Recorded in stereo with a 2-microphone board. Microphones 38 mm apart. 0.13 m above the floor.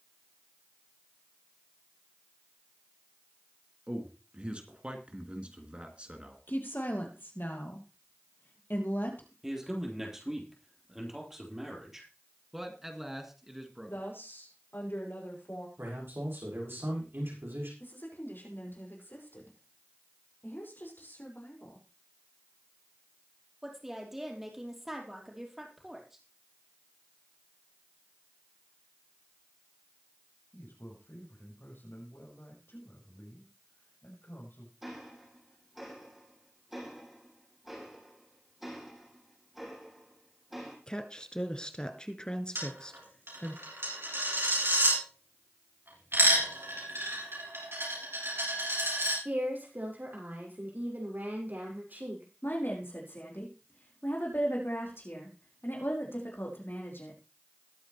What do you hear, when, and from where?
3.9 s a man speaking: 30° right (ahead or behind), 1.9 m
6.5 s a woman speaking: 60° left (ahead or behind), 3 m
9.4 s a man speaking: 10° right (ahead or behind), 3.5 m
12.5 s a man speaking: 10° right (ahead or behind), 1.7 m
13.9 s a woman speaking: 70° left (ahead or behind), 6.5 m
15.8 s a man speaking: 75° right (ahead or behind), 7 m
17.8 s a woman speaking: 65° left (ahead or behind), 5.5 m
23.6 s a woman speaking: 5° right (ahead or behind), 3.5 m
30.5 s a man speaking: 75° left (ahead or behind), 6.5 m
34.8 s ticking: 5° right (ahead or behind), 4.5 m
40.9 s a woman speaking: 20° left (ahead or behind), 1.4 m
42.5 s a dropped coin: 80° right, 7.5 m
49.2 s a woman speaking: 55° right (ahead or behind), 6 m
52.4 s a woman speaking: 75° left (ahead or behind), 5 m